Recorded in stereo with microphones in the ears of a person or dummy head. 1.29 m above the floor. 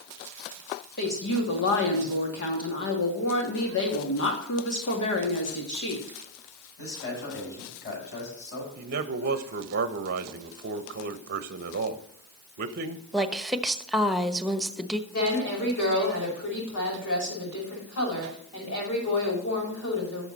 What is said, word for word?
Face you the lions, Lord Count, and I will warrant thee they will not prove as forbearing as did she. This special agent got just so. He never was for barbarizing a poor colored person at all. Whipping? Like fixed eyes once the duke... Then every girl had a pretty plaid dress of a different color, and every boy a warm coat of their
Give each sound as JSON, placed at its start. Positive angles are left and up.
{"t": 1.0, "sound": "a woman speaking", "side_deg": 55, "distance_m": 2.5}
{"t": 6.8, "sound": "a man speaking", "side_deg": 60, "distance_m": 6.5}
{"t": 8.8, "sound": "a man speaking", "side_deg": -55, "distance_m": 1.0}
{"t": 13.1, "sound": "a woman speaking", "side_deg": 0, "distance_m": 1.0}
{"t": 15.1, "sound": "a woman speaking", "side_deg": 65, "distance_m": 5.5}